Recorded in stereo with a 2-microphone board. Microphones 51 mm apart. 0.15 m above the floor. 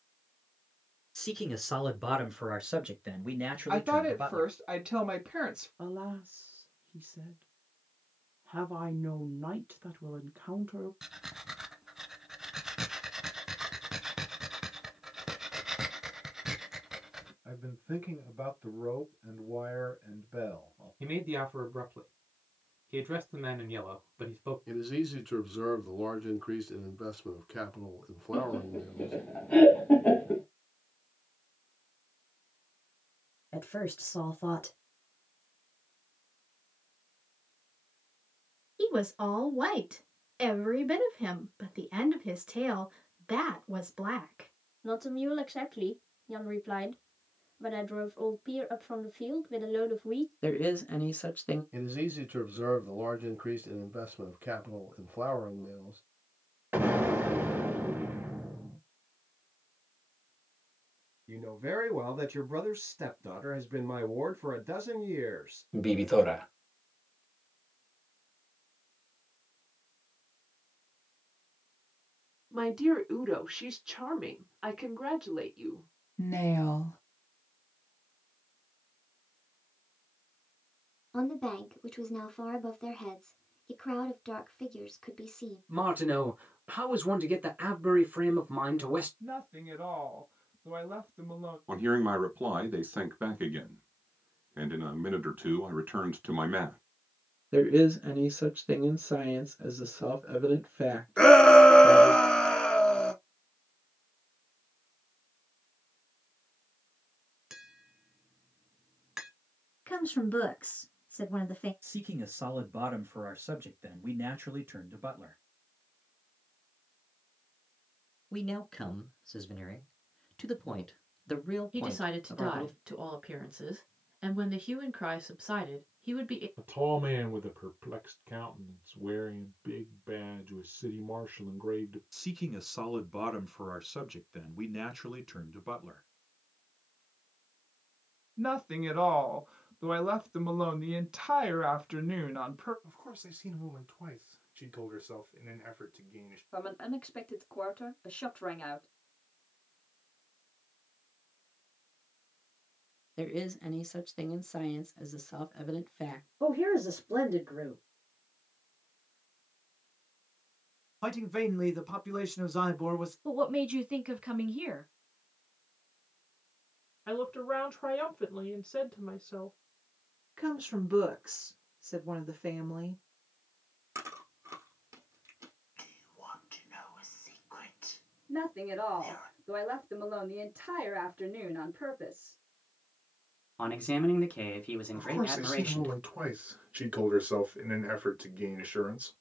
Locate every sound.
1.1 s a man speaking: 10° left (ahead or behind), 1.6 m; by 4.5 s 35° right (ahead or behind), 2.5 m
3.7 s a woman speaking: 20° right (ahead or behind), 1.3 m
5.8 s a woman speaking: 40° right (ahead or behind), 1.6 m
11.0 s breathing: 10° right (ahead or behind), 0.6 m
17.4 s a man speaking: 35° right (ahead or behind), 3 m
21.0 s a man speaking: 40° right (ahead or behind), 2.5 m
24.7 s a man speaking: centre (ahead or behind), 1.8 m
28.3 s laughter: 25° left (ahead or behind), 1.0 m
33.5 s a woman speaking: 45° left (ahead or behind), 2.5 m
38.8 s a woman speaking: 20° right (ahead or behind), 2.0 m
44.8 s a woman speaking: centre (ahead or behind), 1.6 m
50.4 s a woman speaking: 30° left (ahead or behind), 1.2 m
51.7 s a man speaking: 40° right (ahead or behind), 2.5 m
56.7 s an explosion: 40° right (ahead or behind), 2.5 m
61.3 s a man speaking: 60° right (ahead or behind), 2.5 m
65.7 s a man speaking: centre (ahead or behind), 1.2 m
72.5 s a woman speaking: 10° right (ahead or behind), 1.9 m
76.2 s a woman speaking: 60° left (ahead or behind), 2 m
81.1 s a woman speaking: 10° left (ahead or behind), 1.3 m
85.7 s a man speaking: 35° right (ahead or behind), 2 m
89.2 s a woman speaking: 40° right (ahead or behind), 2.5 m
91.7 s a man speaking: 35° right (ahead or behind), 1.6 m
97.5 s a woman speaking: 30° right (ahead or behind), 1.4 m
101.2 s a shout: 15° left (ahead or behind), 1.6 m
107.5 s tapping: 10° right (ahead or behind), 1.5 m
109.9 s a woman speaking: 30° left (ahead or behind), 2 m
111.8 s a man speaking: 50° right (ahead or behind), 1.8 m
118.3 s a man speaking: 10° left (ahead or behind), 1.4 m
121.7 s a woman speaking: 20° right (ahead or behind), 2.5 m
126.6 s a man speaking: 35° right (ahead or behind), 2.5 m
132.1 s a man speaking: 5° right (ahead or behind), 1.1 m
138.4 s a woman speaking: 15° right (ahead or behind), 1.1 m
142.8 s a man speaking: 30° right (ahead or behind), 2.5 m
146.5 s a woman speaking: 25° left (ahead or behind), 1.3 m
153.2 s a woman speaking: 10° left (ahead or behind), 1.0 m
156.4 s a woman speaking: 55° right (ahead or behind), 1.9 m
161.0 s a man speaking: centre (ahead or behind), 1.3 m
163.2 s a woman speaking: 25° right (ahead or behind), 1.1 m
167.1 s a woman speaking: 20° left (ahead or behind), 1.3 m
170.4 s a woman speaking: 25° right (ahead or behind), 1.8 m
173.9 s chewing: 70° right (ahead or behind), 1.8 m
175.8 s whispering: 35° left (ahead or behind), 1.4 m
178.3 s a woman speaking: 30° right (ahead or behind), 2.5 m
183.6 s a man speaking: 30° left (ahead or behind), 1.9 m
184.9 s a man speaking: 30° right (ahead or behind), 2.5 m